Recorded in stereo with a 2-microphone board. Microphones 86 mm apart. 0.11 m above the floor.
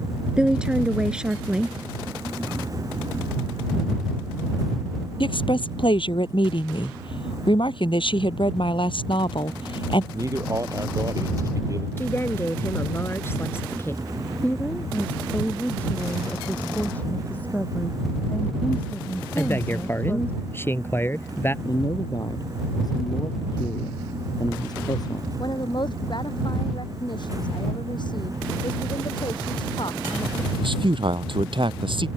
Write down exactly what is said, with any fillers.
Billy turned away sharply. He expressed pleasure at meeting me, remarking that she had read my last novel, and neither ought our daughters to be given. He then gave him a large slice of cake. Peter was overjoyed at this fortunate discovery, and instantly... I beg your pardon? She inquired. That in no regard was he more superior than his personal. One of the most gratifying recognitions I ever received was the invitation to talk. It was futile to attack the secret.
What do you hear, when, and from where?
0.4 s a woman speaking: 10° right (ahead or behind)
5.2 s a woman speaking: 65° left (ahead or behind)
10.1 s a man speaking: 40° right (ahead or behind)
12.0 s a woman speaking: 25° left (ahead or behind)
14.4 s a woman speaking: 15° left (ahead or behind)
19.4 s a man speaking: 25° left (ahead or behind)
21.6 s a man speaking: 45° left (ahead or behind)
25.4 s a woman speaking: 55° left (ahead or behind)
30.5 s a man speaking: 65° right (ahead or behind)